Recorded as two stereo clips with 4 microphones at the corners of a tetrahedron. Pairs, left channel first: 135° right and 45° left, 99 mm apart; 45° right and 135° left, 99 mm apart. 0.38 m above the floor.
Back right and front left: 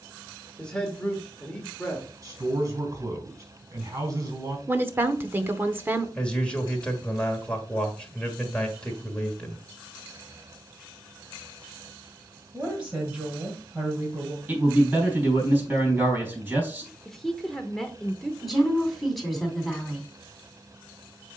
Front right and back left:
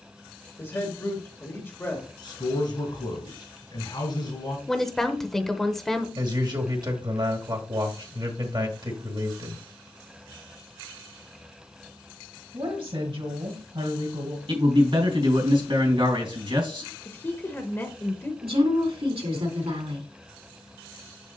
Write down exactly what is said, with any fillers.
His head drooped at each breath. Stores were closed, and houses locked. One is bound to think of one's family. As usual, he took the nine o'clock watch. Near midnight, Dick relieved him. Well said, Joel. It would be better to do what Miss Berengaria suggests. If he could have met in general features of the valley.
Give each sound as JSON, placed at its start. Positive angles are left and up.
{"t": 0.6, "sound": "a man speaking", "azimuth_deg": -65, "distance_m": 1.6}
{"t": 2.2, "sound": "a man speaking", "azimuth_deg": -5, "distance_m": 4.0}
{"t": 4.7, "sound": "a woman speaking", "azimuth_deg": 35, "distance_m": 0.9}
{"t": 6.2, "sound": "a man speaking", "azimuth_deg": 150, "distance_m": 1.5}
{"t": 12.5, "sound": "a woman speaking", "azimuth_deg": 115, "distance_m": 1.9}
{"t": 14.5, "sound": "a man speaking", "azimuth_deg": 115, "distance_m": 3.0}
{"t": 17.1, "sound": "a woman speaking", "azimuth_deg": -55, "distance_m": 0.9}
{"t": 18.4, "sound": "a woman speaking", "azimuth_deg": 135, "distance_m": 2.5}